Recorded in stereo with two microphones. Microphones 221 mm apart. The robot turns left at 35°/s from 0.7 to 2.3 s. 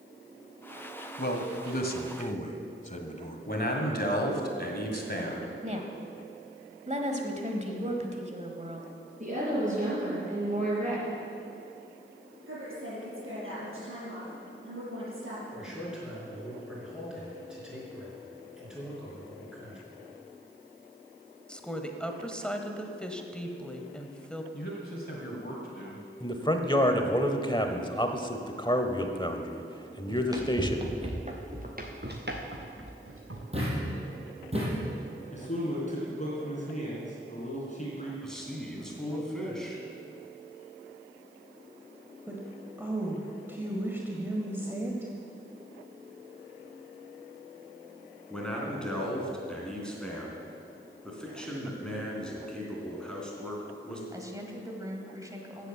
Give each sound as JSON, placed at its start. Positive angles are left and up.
{"t": 1.2, "sound": "a man speaking", "side_deg": 50, "distance_m": 1.3}
{"t": 3.5, "sound": "a man speaking", "side_deg": 45, "distance_m": 2.0}
{"t": 5.6, "sound": "a woman speaking", "side_deg": -30, "distance_m": 1.3}
{"t": 9.2, "sound": "a woman speaking", "side_deg": -35, "distance_m": 6.0}
{"t": 12.5, "sound": "a woman speaking", "side_deg": -65, "distance_m": 6.0}
{"t": 15.5, "sound": "a man speaking", "side_deg": -5, "distance_m": 5.0}
{"t": 21.5, "sound": "a woman speaking", "side_deg": 5, "distance_m": 1.1}
{"t": 24.5, "sound": "a man speaking", "side_deg": 50, "distance_m": 2.0}
{"t": 26.2, "sound": "a man speaking", "side_deg": 20, "distance_m": 1.0}
{"t": 30.1, "sound": "running footsteps", "side_deg": -15, "distance_m": 3.0}
{"t": 33.5, "sound": "a thud", "side_deg": -25, "distance_m": 4.5}
{"t": 35.3, "sound": "a man speaking", "side_deg": 35, "distance_m": 3.5}
{"t": 38.2, "sound": "a man speaking", "side_deg": 5, "distance_m": 3.0}
{"t": 42.3, "sound": "a woman speaking", "side_deg": -10, "distance_m": 1.4}
{"t": 48.3, "sound": "a man speaking", "side_deg": 5, "distance_m": 3.0}
{"t": 54.1, "sound": "a woman speaking", "side_deg": -15, "distance_m": 1.8}